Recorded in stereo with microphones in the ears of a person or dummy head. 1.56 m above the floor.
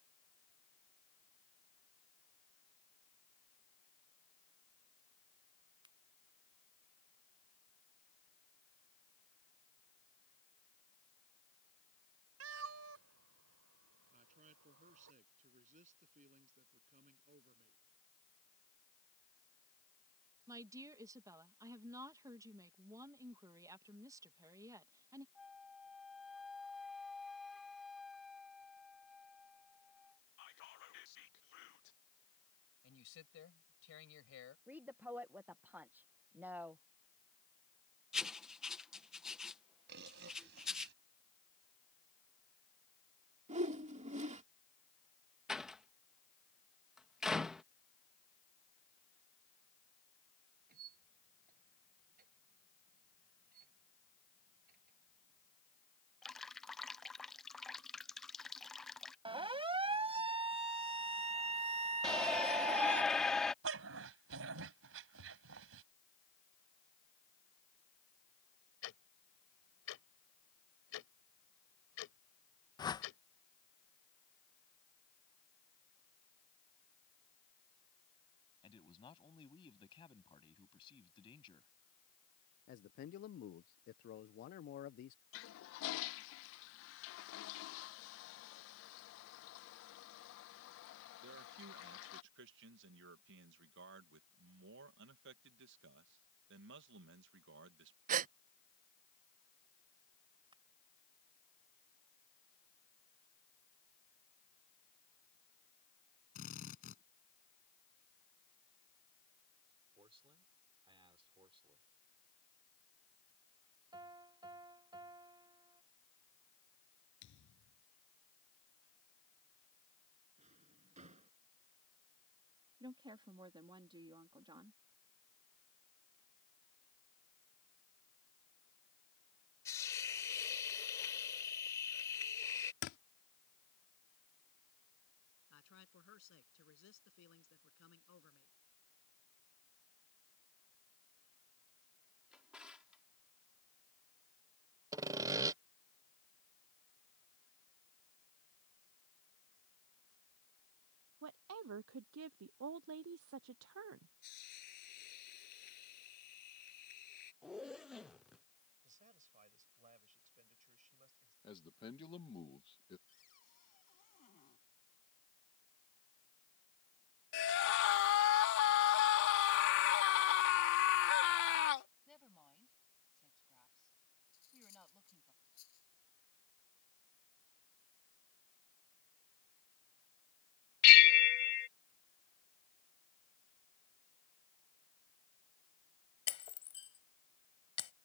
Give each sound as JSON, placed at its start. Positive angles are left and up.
{"t": 5.8, "sound": "scissors", "side_deg": -20}
{"t": 12.4, "sound": "a cat meowing", "side_deg": -70}
{"t": 14.1, "sound": "a man speaking", "side_deg": -45}
{"t": 20.5, "sound": "a woman speaking", "side_deg": -20}
{"t": 25.4, "sound": "a flute", "side_deg": 0}
{"t": 30.4, "sound": "whispering", "side_deg": 60}
{"t": 32.8, "sound": "a man speaking", "side_deg": 70}
{"t": 34.7, "sound": "a woman speaking", "side_deg": -5}
{"t": 38.1, "sound": "writing", "side_deg": 0}
{"t": 39.9, "sound": "a bird", "side_deg": -65}
{"t": 43.5, "sound": "a whoosh", "side_deg": -30}
{"t": 45.5, "sound": "a door slam", "side_deg": 0}
{"t": 50.7, "sound": "a squeak", "side_deg": -50}
{"t": 56.2, "sound": "dripping", "side_deg": 0}
{"t": 59.2, "sound": "a siren", "side_deg": -25}
{"t": 62.0, "sound": "a shout", "side_deg": 5}
{"t": 63.6, "sound": "a dog barking", "side_deg": -70}
{"t": 68.8, "sound": "ticking", "side_deg": 80}
{"t": 72.8, "sound": "a whoosh", "side_deg": 25}
{"t": 78.6, "sound": "a man speaking", "side_deg": 25}
{"t": 82.7, "sound": "a man speaking", "side_deg": 45}
{"t": 85.3, "sound": "a toilet flushing", "side_deg": 65}
{"t": 91.2, "sound": "a man speaking", "side_deg": -70}
{"t": 98.1, "sound": "a gasp", "side_deg": -35}
{"t": 100.5, "sound": "crushing", "side_deg": -25}
{"t": 106.3, "sound": "a drill", "side_deg": 45}
{"t": 110.0, "sound": "a man speaking", "side_deg": -25}
{"t": 113.9, "sound": "a piano", "side_deg": -20}
{"t": 117.2, "sound": "a thud", "side_deg": 70}
{"t": 120.4, "sound": "a drawer", "side_deg": -35}
{"t": 122.8, "sound": "a woman speaking", "side_deg": -20}
{"t": 129.7, "sound": "a hiss", "side_deg": 15}
{"t": 132.8, "sound": "a thud", "side_deg": 50}
{"t": 135.5, "sound": "a man speaking", "side_deg": 70}
{"t": 142.3, "sound": "a drawer", "side_deg": 0}
{"t": 144.9, "sound": "sawing", "side_deg": -20}
{"t": 151.2, "sound": "a woman speaking", "side_deg": -70}
{"t": 154.2, "sound": "a hiss", "side_deg": 50}
{"t": 157.4, "sound": "a zipper", "side_deg": 0}
{"t": 158.8, "sound": "a man speaking", "side_deg": -35}
{"t": 161.4, "sound": "a man speaking", "side_deg": 25}
{"t": 163.1, "sound": "a cupboard door", "side_deg": 45}
{"t": 167.3, "sound": "a scream", "side_deg": 70}
{"t": 172.1, "sound": "a woman speaking", "side_deg": 0}
{"t": 174.3, "sound": "cutlery clinking", "side_deg": 85}
{"t": 180.8, "sound": "a bell", "side_deg": 50}
{"t": 186.3, "sound": "breaking glass", "side_deg": 30}